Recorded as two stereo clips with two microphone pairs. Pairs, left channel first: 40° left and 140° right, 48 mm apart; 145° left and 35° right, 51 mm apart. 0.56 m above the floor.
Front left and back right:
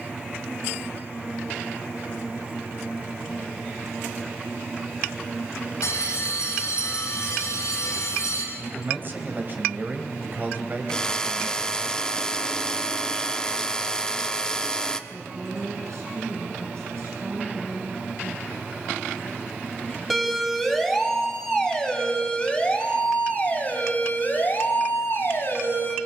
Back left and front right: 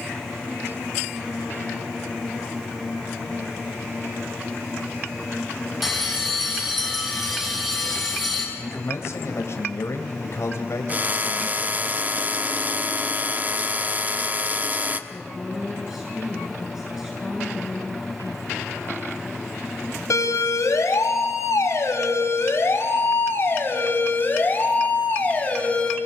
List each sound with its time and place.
5.8 s a bell: 50° left, 4 m
8.6 s a man speaking: 175° left, 2.5 m
10.9 s a drill: 15° right, 1.1 m
15.1 s a woman speaking: 110° right, 6 m
20.1 s a siren: 135° left, 4 m; by 26.0 s 75° left, 4 m